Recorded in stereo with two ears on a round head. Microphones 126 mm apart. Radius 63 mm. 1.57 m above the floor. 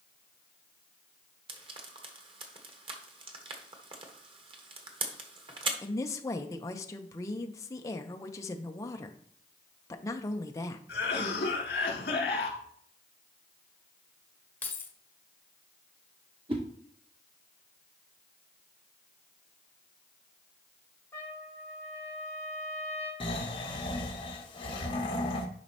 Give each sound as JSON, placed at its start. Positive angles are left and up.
{"t": 1.5, "sound": "frying", "side_deg": -40, "distance_m": 1.2}
{"t": 5.8, "sound": "a woman speaking", "side_deg": 20, "distance_m": 0.7}
{"t": 10.9, "sound": "a cough", "side_deg": 75, "distance_m": 2.5}
{"t": 14.6, "sound": "keys jangling", "side_deg": 10, "distance_m": 0.8}
{"t": 16.5, "sound": "a whoosh", "side_deg": -40, "distance_m": 1.3}
{"t": 21.1, "sound": "a trumpet", "side_deg": 20, "distance_m": 3.0}
{"t": 23.2, "sound": "snoring", "side_deg": 35, "distance_m": 1.2}